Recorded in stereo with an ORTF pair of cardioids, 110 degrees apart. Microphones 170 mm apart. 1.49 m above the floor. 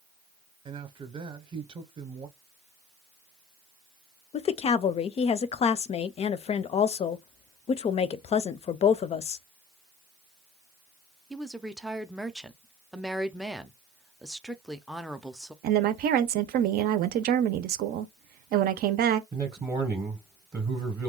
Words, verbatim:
And after that, he took them what? With the cavalry, he has a classmate and a friend also, which will make it pleasant for both of us. He was a retired merchant, a married man, a strictly honorable soul. And then my parents sent for me, and I went to Germany to school. And when I came back... The next morning, the Hooverville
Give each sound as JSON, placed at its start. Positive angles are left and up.
{"t": 0.7, "sound": "a man speaking", "azimuth_deg": -30, "distance_m": 0.8}
{"t": 4.3, "sound": "a woman speaking", "azimuth_deg": 35, "distance_m": 0.5}
{"t": 11.3, "sound": "a woman speaking", "azimuth_deg": 0, "distance_m": 0.5}
{"t": 15.6, "sound": "a woman speaking", "azimuth_deg": -65, "distance_m": 0.6}
{"t": 19.3, "sound": "a man speaking", "azimuth_deg": -20, "distance_m": 0.9}